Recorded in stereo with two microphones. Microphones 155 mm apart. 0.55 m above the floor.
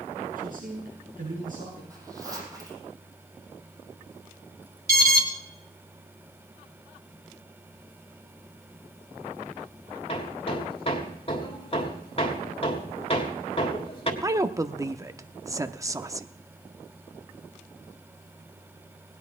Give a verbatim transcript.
Kissing the reading song. I don't believe it, said the saucy.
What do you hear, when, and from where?
0.4 s a man speaking: 65° right (ahead or behind), 7 m; by 1.8 s 55° right (ahead or behind), 7.5 m
1.9 s a zipper: 20° right (ahead or behind), 4.5 m
4.9 s an alarm: 75° right (ahead or behind), 2.0 m
10.1 s hammering: 40° left (ahead or behind), 1.9 m
14.2 s a woman speaking: 20° right (ahead or behind), 0.6 m